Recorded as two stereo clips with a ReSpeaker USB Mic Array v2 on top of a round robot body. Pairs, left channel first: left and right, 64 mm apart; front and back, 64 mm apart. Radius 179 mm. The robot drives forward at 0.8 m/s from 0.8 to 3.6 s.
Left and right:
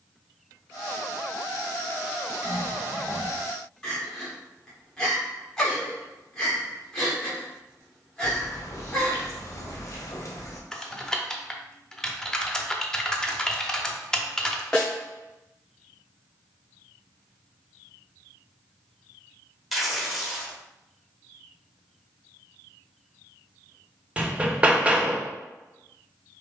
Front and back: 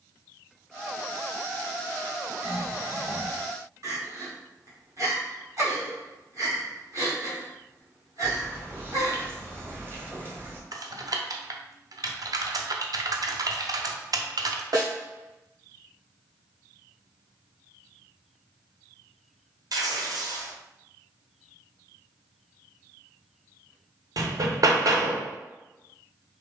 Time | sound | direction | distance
2.4 | snoring | 145° right | 2.5 m
3.8 | crying | 170° left | 2 m
8.2 | a bird | 125° left | 1.5 m
10.7 | typing on a keyboard | 170° left | 0.8 m
14.7 | a snare drum | 170° left | 2 m
19.7 | tearing paper | straight behind | 1.1 m
24.2 | hammering | 160° right | 0.9 m